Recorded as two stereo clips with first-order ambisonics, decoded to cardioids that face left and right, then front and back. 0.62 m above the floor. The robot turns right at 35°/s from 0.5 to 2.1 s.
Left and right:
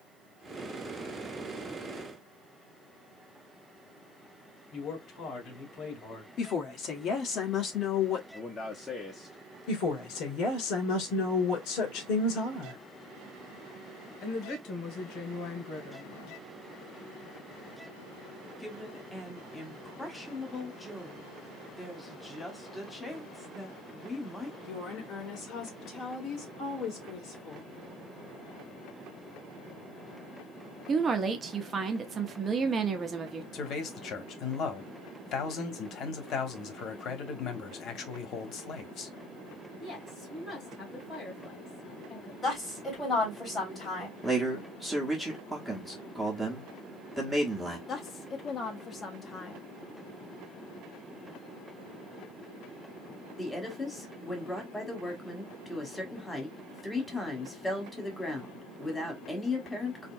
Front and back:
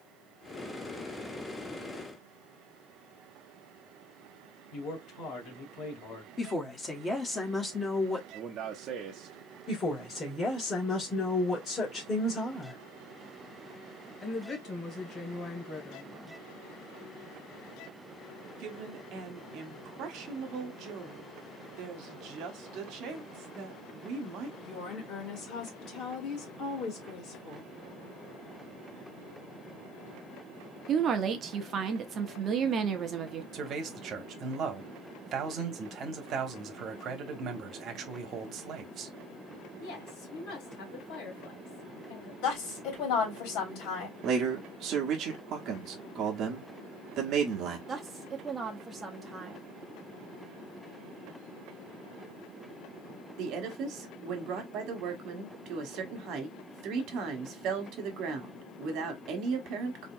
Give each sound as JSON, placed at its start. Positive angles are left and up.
{"t": 4.7, "sound": "a man speaking", "azimuth_deg": 40, "distance_m": 1.9}
{"t": 6.4, "sound": "a woman speaking", "azimuth_deg": 60, "distance_m": 1.0}
{"t": 8.3, "sound": "a man speaking", "azimuth_deg": 165, "distance_m": 0.7}
{"t": 9.7, "sound": "a woman speaking", "azimuth_deg": 65, "distance_m": 2.5}
{"t": 14.2, "sound": "a woman speaking", "azimuth_deg": 60, "distance_m": 2.0}
{"t": 18.5, "sound": "a woman speaking", "azimuth_deg": 170, "distance_m": 1.2}
{"t": 24.6, "sound": "a woman speaking", "azimuth_deg": 35, "distance_m": 2.5}
{"t": 30.9, "sound": "a woman speaking", "azimuth_deg": -145, "distance_m": 0.7}
{"t": 33.5, "sound": "a man speaking", "azimuth_deg": 130, "distance_m": 0.9}
{"t": 39.8, "sound": "a woman speaking", "azimuth_deg": 5, "distance_m": 2.5}
{"t": 42.4, "sound": "a woman speaking", "azimuth_deg": 15, "distance_m": 3.0}
{"t": 44.2, "sound": "a man speaking", "azimuth_deg": -170, "distance_m": 1.0}
{"t": 47.9, "sound": "a woman speaking", "azimuth_deg": 120, "distance_m": 0.6}
{"t": 53.4, "sound": "a woman speaking", "azimuth_deg": 170, "distance_m": 1.3}